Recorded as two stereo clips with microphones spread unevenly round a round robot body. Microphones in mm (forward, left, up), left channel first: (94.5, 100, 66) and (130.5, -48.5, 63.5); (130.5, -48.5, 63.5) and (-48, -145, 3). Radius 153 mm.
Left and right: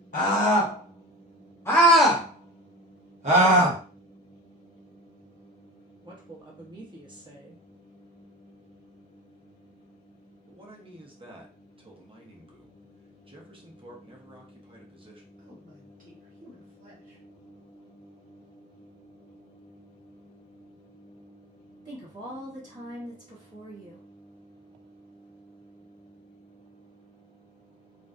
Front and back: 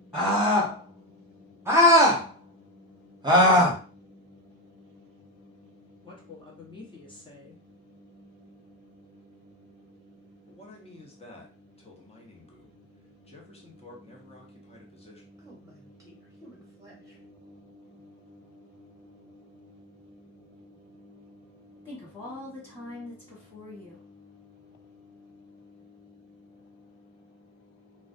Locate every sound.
0.1 s a scream: 125° left, 1.2 m; by 3.8 s 95° right, 1.2 m
6.0 s a woman speaking: 45° right, 1.1 m
10.5 s a man speaking: 40° right, 0.9 m
15.4 s a woman speaking: 90° right, 1.2 m
21.9 s a woman speaking: 55° right, 1.5 m